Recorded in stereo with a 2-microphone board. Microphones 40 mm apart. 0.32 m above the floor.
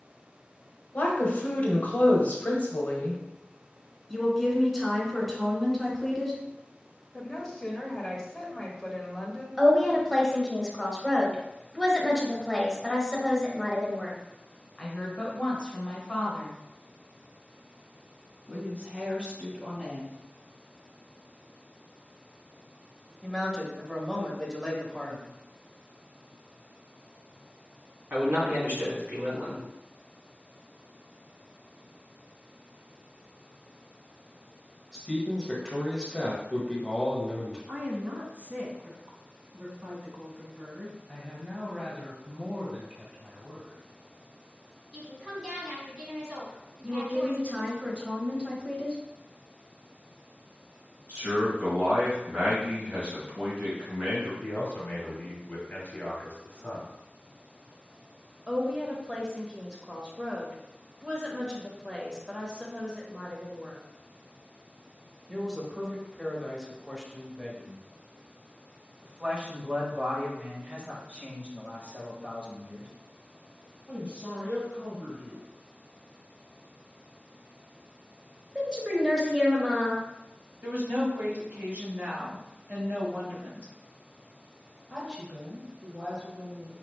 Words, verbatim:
Lack of food and clothes, principally. You will give me time for atonement, I pleaded. But no sooner had I set my foot in London... Oh, we had a place in King's Cross Road. It wasn't much of a place, but I suppose it might have been worth. I heard but once from my father. William's hair stood on end. He mounted, and for a moment they delayed the party. I would not be understood if people in London. Stephen's victorious death would be all known. I am not sick, replied the Golden Bird. I have now rather more than kept my word. You can come down after dinner is over. You will give me time for atonement, I pleaded. Sir, Goliath, Maggie has appointed commander. He also made a league with Antiochus the son. Oh, we had a place in King's Cross Road. It wasn't much of a place, but I suppose it might have been worth. Here was a perfect paradise of questioned begging. The flesh and blood body of man has not changed in the last several thousand years. I'm sorry I've covered you. Didn't you bring nurse here, Mamma? There was no great occasion now, and no wonderment. Had she been, the wiser woman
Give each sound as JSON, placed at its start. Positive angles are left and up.
{"t": 0.9, "sound": "a woman speaking", "side_deg": 45, "distance_m": 1.2}
{"t": 4.1, "sound": "a woman speaking", "side_deg": 0, "distance_m": 1.7}
{"t": 7.1, "sound": "a woman speaking", "side_deg": 5, "distance_m": 1.0}
{"t": 9.6, "sound": "a woman speaking", "side_deg": 0, "distance_m": 1.1}
{"t": 14.8, "sound": "a woman speaking", "side_deg": 25, "distance_m": 1.3}
{"t": 18.5, "sound": "a woman speaking", "side_deg": -35, "distance_m": 2.0}
{"t": 23.2, "sound": "a man speaking", "side_deg": -5, "distance_m": 1.0}
{"t": 28.1, "sound": "a man speaking", "side_deg": -50, "distance_m": 2.5}
{"t": 34.9, "sound": "a man speaking", "side_deg": 0, "distance_m": 1.2}
{"t": 37.7, "sound": "a woman speaking", "side_deg": -60, "distance_m": 1.9}
{"t": 41.1, "sound": "a man speaking", "side_deg": -5, "distance_m": 1.8}
{"t": 44.9, "sound": "a woman speaking", "side_deg": -20, "distance_m": 2.0}
{"t": 46.8, "sound": "a woman speaking", "side_deg": -30, "distance_m": 1.7}
{"t": 51.1, "sound": "a man speaking", "side_deg": -40, "distance_m": 2.0}
{"t": 54.4, "sound": "a man speaking", "side_deg": 40, "distance_m": 1.5}
{"t": 58.5, "sound": "a woman speaking", "side_deg": -20, "distance_m": 1.1}
{"t": 65.3, "sound": "a man speaking", "side_deg": -5, "distance_m": 1.1}
{"t": 69.0, "sound": "a man speaking", "side_deg": -30, "distance_m": 1.1}
{"t": 73.9, "sound": "a man speaking", "side_deg": -20, "distance_m": 1.5}
{"t": 78.5, "sound": "a woman speaking", "side_deg": -15, "distance_m": 1.2}
{"t": 80.6, "sound": "a woman speaking", "side_deg": -55, "distance_m": 1.6}
{"t": 84.9, "sound": "a woman speaking", "side_deg": -5, "distance_m": 1.3}